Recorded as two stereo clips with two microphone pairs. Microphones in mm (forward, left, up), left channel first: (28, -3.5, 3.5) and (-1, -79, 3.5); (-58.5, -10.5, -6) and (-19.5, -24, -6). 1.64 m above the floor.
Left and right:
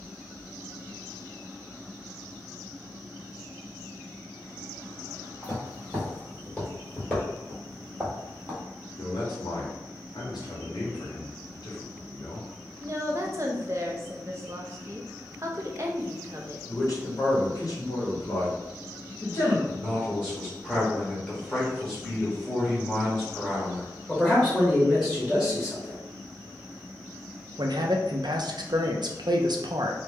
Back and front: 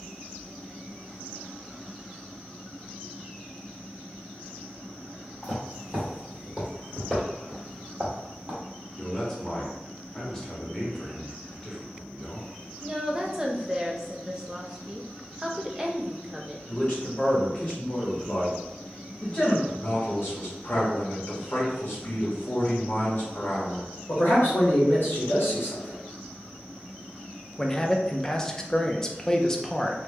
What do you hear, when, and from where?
5.4 s footsteps: 90° left, 1.8 m; by 8.6 s 65° right, 1.9 m
9.0 s a man speaking: 85° left, 1.2 m
12.8 s a woman speaking: 90° right, 0.6 m
16.7 s a man speaking: 105° left, 1.4 m
19.7 s a man speaking: 140° left, 1.2 m
24.1 s a man speaking: 150° left, 1.2 m
27.6 s a man speaking: 125° right, 0.5 m